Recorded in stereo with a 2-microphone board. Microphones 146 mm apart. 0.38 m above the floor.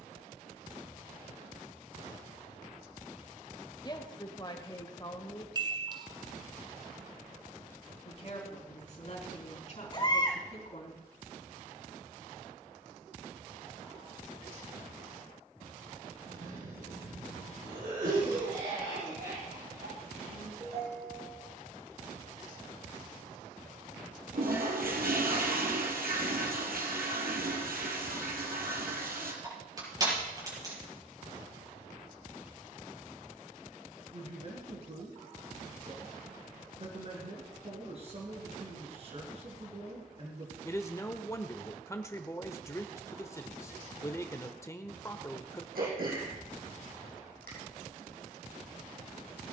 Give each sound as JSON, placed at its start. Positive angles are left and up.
{"t": 3.8, "sound": "a woman speaking", "side_deg": 30, "distance_m": 1.4}
{"t": 5.5, "sound": "a chime", "side_deg": -30, "distance_m": 1.3}
{"t": 8.1, "sound": "a woman speaking", "side_deg": 50, "distance_m": 3.5}
{"t": 9.9, "sound": "a baby crying", "side_deg": 30, "distance_m": 1.5}
{"t": 16.2, "sound": "a cough", "side_deg": -65, "distance_m": 5.5}
{"t": 20.6, "sound": "a ringtone", "side_deg": -35, "distance_m": 2.5}
{"t": 24.3, "sound": "a toilet flushing", "side_deg": -85, "distance_m": 2.5}
{"t": 29.4, "sound": "crushing", "side_deg": -25, "distance_m": 7.0}
{"t": 34.1, "sound": "a man speaking", "side_deg": -45, "distance_m": 5.0}
{"t": 40.6, "sound": "a man speaking", "side_deg": 20, "distance_m": 1.1}
{"t": 45.8, "sound": "throat clearing", "side_deg": -80, "distance_m": 4.5}